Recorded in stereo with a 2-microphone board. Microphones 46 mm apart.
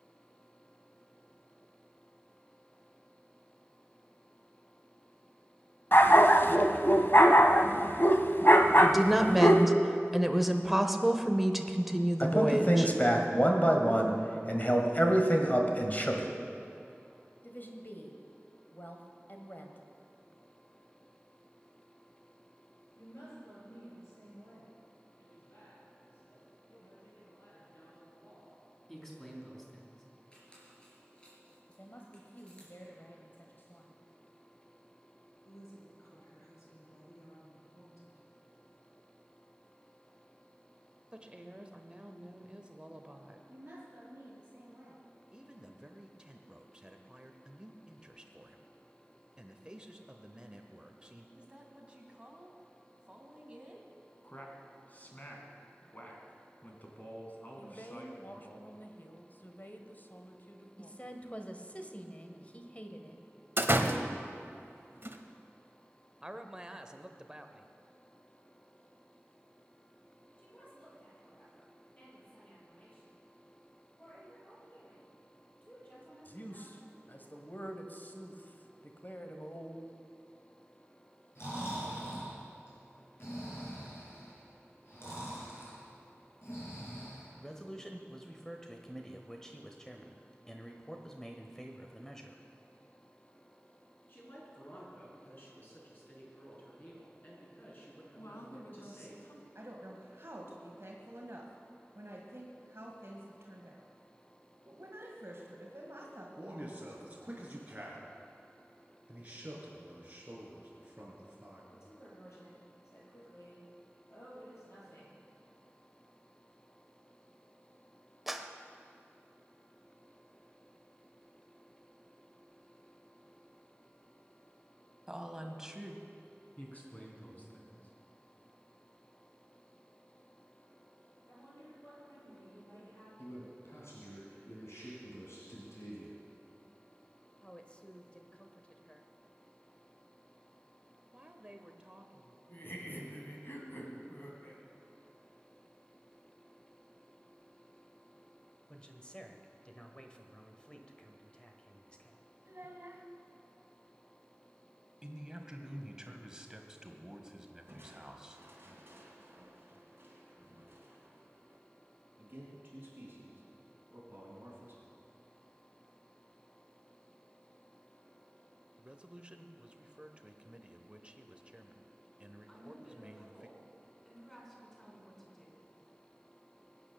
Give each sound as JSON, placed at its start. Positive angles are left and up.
{"t": 5.9, "sound": "a dog barking", "side_deg": 45, "distance_m": 0.8}
{"t": 8.8, "sound": "a woman speaking", "side_deg": 0, "distance_m": 0.9}
{"t": 12.2, "sound": "a man speaking", "side_deg": 35, "distance_m": 1.8}
{"t": 17.4, "sound": "a woman speaking", "side_deg": 40, "distance_m": 1.8}
{"t": 22.9, "sound": "a woman speaking", "side_deg": 65, "distance_m": 6.5}
{"t": 25.2, "sound": "a man speaking", "side_deg": 55, "distance_m": 4.0}
{"t": 28.9, "sound": "a man speaking", "side_deg": 10, "distance_m": 3.5}
{"t": 30.3, "sound": "a squeak", "side_deg": 20, "distance_m": 4.0}
{"t": 31.7, "sound": "a woman speaking", "side_deg": 45, "distance_m": 1.2}
{"t": 35.5, "sound": "a woman speaking", "side_deg": 75, "distance_m": 4.5}
{"t": 41.1, "sound": "a woman speaking", "side_deg": -20, "distance_m": 1.2}
{"t": 43.5, "sound": "a woman speaking", "side_deg": -30, "distance_m": 5.0}
{"t": 45.3, "sound": "a man speaking", "side_deg": -20, "distance_m": 0.9}
{"t": 51.4, "sound": "a woman speaking", "side_deg": -20, "distance_m": 2.5}
{"t": 54.2, "sound": "a man speaking", "side_deg": 35, "distance_m": 3.0}
{"t": 57.6, "sound": "a woman speaking", "side_deg": 40, "distance_m": 1.3}
{"t": 60.8, "sound": "a woman speaking", "side_deg": 25, "distance_m": 1.2}
{"t": 63.6, "sound": "a door slam", "side_deg": -50, "distance_m": 1.0}
{"t": 66.2, "sound": "a man speaking", "side_deg": -15, "distance_m": 0.9}
{"t": 70.4, "sound": "a woman speaking", "side_deg": 35, "distance_m": 6.5}
{"t": 76.2, "sound": "a man speaking", "side_deg": 40, "distance_m": 1.5}
{"t": 81.3, "sound": "snoring", "side_deg": 55, "distance_m": 6.0}
{"t": 87.4, "sound": "a man speaking", "side_deg": 10, "distance_m": 1.0}
{"t": 94.1, "sound": "a woman speaking", "side_deg": 40, "distance_m": 4.5}
{"t": 98.2, "sound": "a woman speaking", "side_deg": 70, "distance_m": 3.0}
{"t": 99.5, "sound": "a woman speaking", "side_deg": -55, "distance_m": 1.8}
{"t": 106.4, "sound": "a man speaking", "side_deg": -25, "distance_m": 4.0}
{"t": 111.7, "sound": "a woman speaking", "side_deg": 65, "distance_m": 6.5}
{"t": 118.3, "sound": "a clap", "side_deg": -5, "distance_m": 0.9}
{"t": 125.1, "sound": "a woman speaking", "side_deg": -10, "distance_m": 1.7}
{"t": 126.6, "sound": "a man speaking", "side_deg": 30, "distance_m": 3.0}
{"t": 131.3, "sound": "a woman speaking", "side_deg": 80, "distance_m": 7.0}
{"t": 133.2, "sound": "a man speaking", "side_deg": 70, "distance_m": 3.0}
{"t": 137.4, "sound": "a woman speaking", "side_deg": 25, "distance_m": 1.2}
{"t": 141.1, "sound": "a woman speaking", "side_deg": -25, "distance_m": 1.0}
{"t": 142.5, "sound": "laughter", "side_deg": 50, "distance_m": 3.0}
{"t": 148.7, "sound": "a man speaking", "side_deg": 20, "distance_m": 1.2}
{"t": 152.4, "sound": "a child speaking", "side_deg": -50, "distance_m": 1.8}
{"t": 155.0, "sound": "a man speaking", "side_deg": -15, "distance_m": 1.6}
{"t": 157.7, "sound": "crushing", "side_deg": -50, "distance_m": 3.0}
{"t": 162.2, "sound": "a man speaking", "side_deg": -40, "distance_m": 4.5}
{"t": 168.8, "sound": "a man speaking", "side_deg": -20, "distance_m": 0.8}
{"t": 172.5, "sound": "a woman speaking", "side_deg": 10, "distance_m": 4.0}